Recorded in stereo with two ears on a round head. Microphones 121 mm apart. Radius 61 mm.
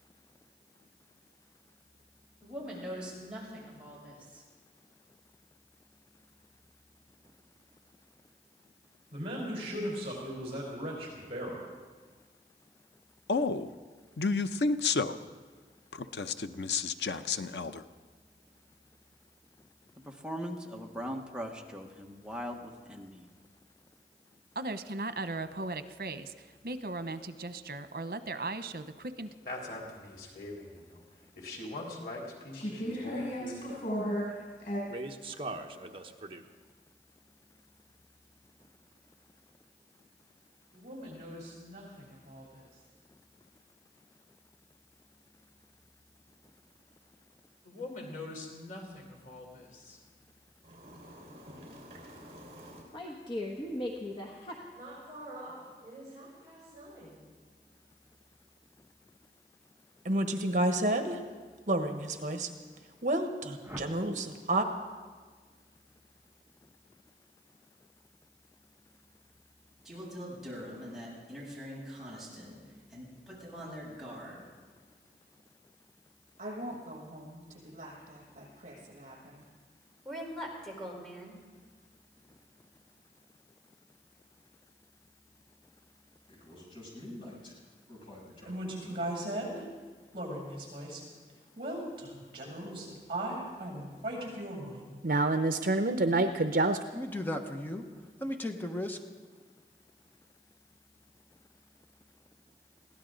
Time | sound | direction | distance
2.4 | a woman speaking | 5° right (ahead or behind) | 7.5 m
9.1 | a man speaking | 45° right (ahead or behind) | 4.5 m
13.3 | a man speaking | 85° left | 0.7 m
20.0 | a man speaking | 5° right (ahead or behind) | 1.4 m
24.6 | a woman speaking | 70° right (ahead or behind) | 0.8 m
29.4 | a man speaking | 70° left (ahead or behind) | 4 m
32.5 | a woman speaking | 65° left (ahead or behind) | 7 m
34.9 | a man speaking | 40° right (ahead or behind) | 1.2 m
40.7 | a woman speaking | 50° right (ahead or behind) | 3 m
47.6 | a woman speaking | 60° left (ahead or behind) | 4 m
50.6 | a zipper | 45° right (ahead or behind) | 5 m
52.9 | a woman speaking | 35° left (ahead or behind) | 1.3 m
54.8 | a woman speaking | 25° right (ahead or behind) | 5.5 m
60.0 | a woman speaking | 55° right (ahead or behind) | 1.3 m
63.6 | a whoosh | 15° right (ahead or behind) | 1.2 m
69.8 | a man speaking | centre (ahead or behind) | 8 m
76.4 | a woman speaking | 60° right (ahead or behind) | 7 m
80.0 | a woman speaking | 5° left (ahead or behind) | 4.5 m
86.3 | a man speaking | 35° left (ahead or behind) | 7 m
88.5 | a woman speaking | 40° right (ahead or behind) | 7.5 m
95.0 | a man speaking | 70° right (ahead or behind) | 0.7 m
96.9 | a man speaking | 15° left (ahead or behind) | 1.3 m